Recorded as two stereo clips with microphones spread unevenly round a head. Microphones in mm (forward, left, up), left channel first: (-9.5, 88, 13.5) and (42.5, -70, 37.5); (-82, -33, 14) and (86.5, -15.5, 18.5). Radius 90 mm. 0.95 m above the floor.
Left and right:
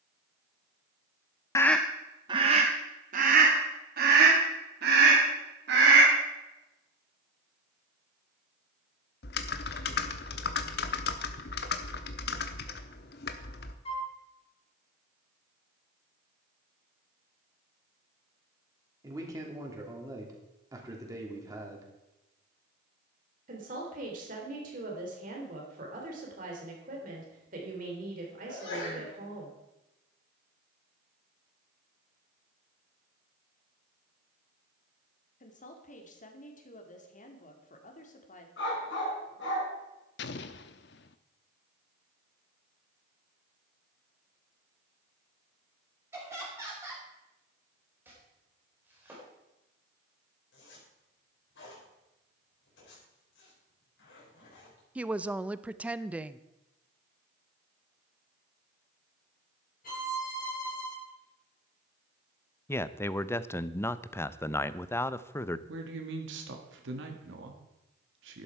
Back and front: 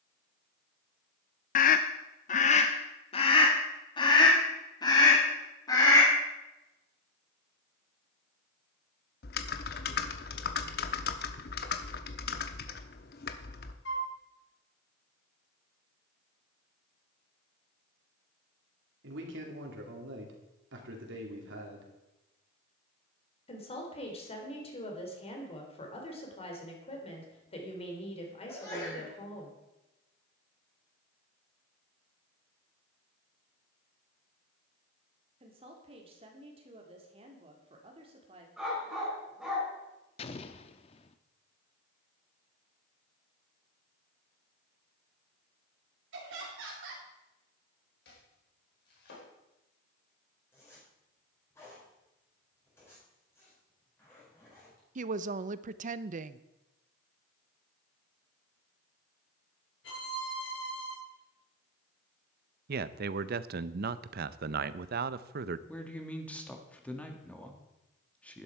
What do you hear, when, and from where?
1.6 s a scream: 170° left, 0.5 m; by 6.1 s 105° right, 3 m
9.2 s typing on a keyboard: 145° left, 0.8 m
13.8 s a flute: 165° left, 1.8 m
19.0 s a man speaking: straight ahead, 2.5 m
23.5 s a woman speaking: 120° right, 3.5 m
28.5 s a sneeze: 110° left, 5 m
35.4 s a woman speaking: 65° left, 2 m
38.6 s a dog barking: 95° left, 5 m
40.2 s an explosion: 130° left, 0.5 m
46.1 s laughter: 5° left, 3 m
48.0 s chopping: 150° right, 4.5 m
50.5 s a zipper: 110° left, 5 m
55.0 s a woman speaking: 15° left, 0.5 m
59.8 s a violin: 155° left, 7 m
62.7 s a man speaking: 35° left, 0.5 m
65.7 s a man speaking: 90° right, 1.7 m